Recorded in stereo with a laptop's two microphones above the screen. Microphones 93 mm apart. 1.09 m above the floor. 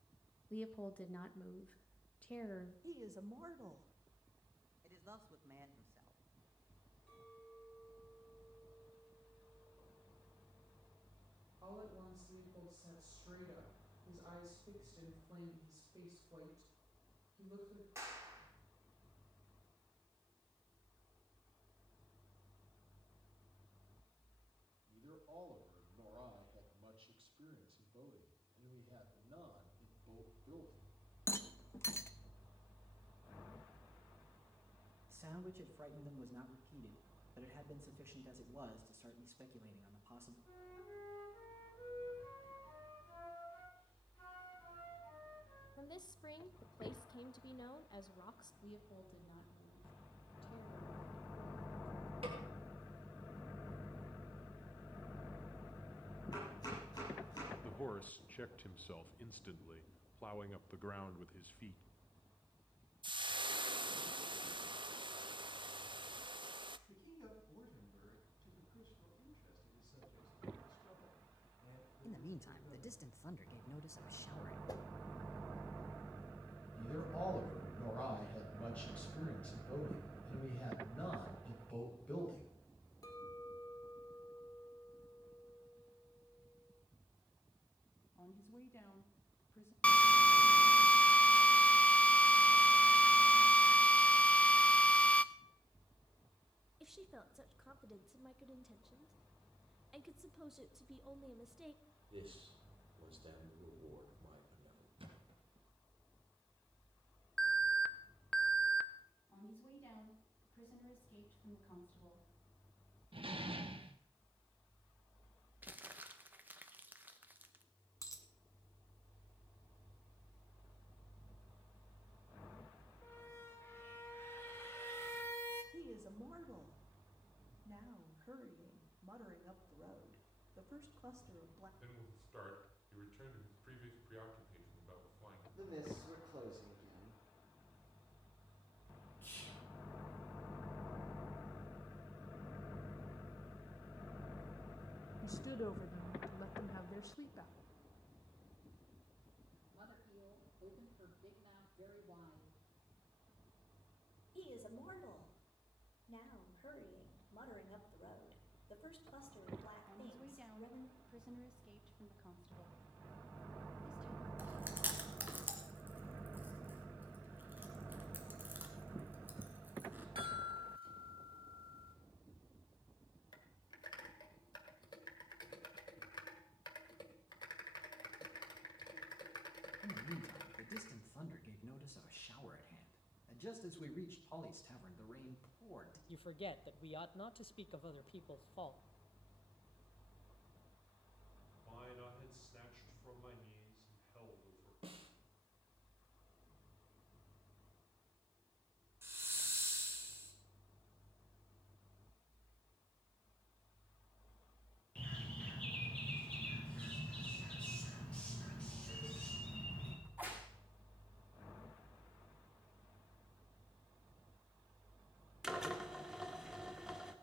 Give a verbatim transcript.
Leopold did not move. Terror. He is immortal. It is thus with man himself. All at once, Leopold sat straight up, his eyes fixed and inflamed, his face white. He looked at... Neither Oliver nor I had much experience in boating, and we had none in boat building. The sound which had frightened them was not repeated, but it had been sufficient as it was to start me speculating on the possible... From this spring, the place came to be known as Rocks. Leopold did not move. Terror. The horse checked himself instantly, plowing up the ground with his feet. The king of Wurtemberg took a personal interest in his subjects during this trouble. In the meantime, the distant thunder gave notice of a showering. Neither Oliver nor I had much experience in boating, and we had none in boat building. On his way down, the prison... If she felt such confidence in my good intentions, and could suppose it to be only a mistake... This was then the reward of my benevolence. On his way down, the prisoner escaped from the constable. He is immortal. Now, hurrying, muttering up the road, the first cluster of black... Then with a start, he returned to his previous preoccupation about the flying. The mists were closing again. He stood over them to let them have their sleep out. Mother Eel opened her big mouth very wide. He is immortal. Now, hurrying, muttering up the road, the first cluster of black on things. On his way down, the prisoner escaped from the constable. In the meantime, the distant thunder gave notice of a shower at hand. And just as we reached Polly's tavern, the rain poured. You forget that we ought not to speak of other people's fault. Mine I had snatched from my knees and held over.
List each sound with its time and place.
0.5 s a woman speaking: 15° left (ahead or behind), 1.5 m
2.8 s a woman speaking: 35° right (ahead or behind), 0.9 m
4.8 s a man speaking: 25° right (ahead or behind), 1.0 m
7.1 s a clink: 10° left (ahead or behind), 6.5 m
11.6 s a woman speaking: 35° right (ahead or behind), 4.5 m
17.9 s a clap: 30° right (ahead or behind), 3 m
24.9 s a man speaking: 75° right (ahead or behind), 2.5 m
31.3 s a rattle: 30° left (ahead or behind), 0.8 m
35.1 s a man speaking: 25° right (ahead or behind), 1.6 m
40.5 s a flute: 20° left (ahead or behind), 9.5 m
45.8 s a woman speaking: 45° left (ahead or behind), 0.7 m
48.6 s a woman speaking: 75° left (ahead or behind), 1.9 m
52.2 s a snare drum: 75° right (ahead or behind), 3 m
56.3 s chopping: 40° left (ahead or behind), 9.5 m
57.6 s a man speaking: 15° left (ahead or behind), 0.6 m
63.0 s frying: 55° right (ahead or behind), 0.6 m
66.9 s a man speaking: 45° left (ahead or behind), 7.5 m
72.0 s a man speaking: 30° left (ahead or behind), 0.7 m
74.7 s a whoosh: 40° left (ahead or behind), 0.8 m
76.7 s a man speaking: 15° left (ahead or behind), 7 m
83.0 s a clink: 40° left (ahead or behind), 2 m
88.2 s a woman speaking: 25° left (ahead or behind), 1.5 m
89.8 s a drill: 15° left (ahead or behind), 0.5 m
96.8 s a woman speaking: 5° right (ahead or behind), 0.6 m
102.1 s a man speaking: 70° right (ahead or behind), 3 m
105.0 s a thud: 70° right (ahead or behind), 3.5 m
107.4 s an alarm: 10° left (ahead or behind), 0.7 m
109.3 s a woman speaking: 20° left (ahead or behind), 8 m
113.1 s a door slam: 70° right (ahead or behind), 0.9 m
115.6 s crumpling: 20° right (ahead or behind), 0.7 m
118.0 s a dropped coin: 35° left (ahead or behind), 1.3 m
123.0 s a squeak: 25° left (ahead or behind), 1.7 m
125.7 s a woman speaking: 30° right (ahead or behind), 1.8 m
131.8 s a man speaking: centre (ahead or behind), 5 m
135.6 s a man speaking: 45° right (ahead or behind), 3 m
139.2 s whispering: 25° left (ahead or behind), 2.5 m
145.2 s a woman speaking: 35° left (ahead or behind), 0.7 m
149.7 s a woman speaking: 80° right, 2.5 m
154.3 s a woman speaking: 70° left (ahead or behind), 2.5 m
159.8 s a woman speaking: 10° right (ahead or behind), 1.8 m
164.4 s chewing: 20° right (ahead or behind), 1.9 m
170.2 s a chime: 65° right (ahead or behind), 2.5 m
173.3 s typing on a keyboard: 50° left (ahead or behind), 1.4 m
179.8 s a man speaking: 25° left (ahead or behind), 1.4 m
186.1 s a woman speaking: 70° left (ahead or behind), 0.6 m
191.6 s a man speaking: 10° left (ahead or behind), 6 m
194.8 s a snare drum: 75° right (ahead or behind), 1.7 m
199.0 s a hiss: 25° right (ahead or behind), 2 m
204.9 s a bird: 15° left (ahead or behind), 4 m
210.1 s a crack: 20° right (ahead or behind), 2.0 m
215.4 s a drill: 5° right (ahead or behind), 1.7 m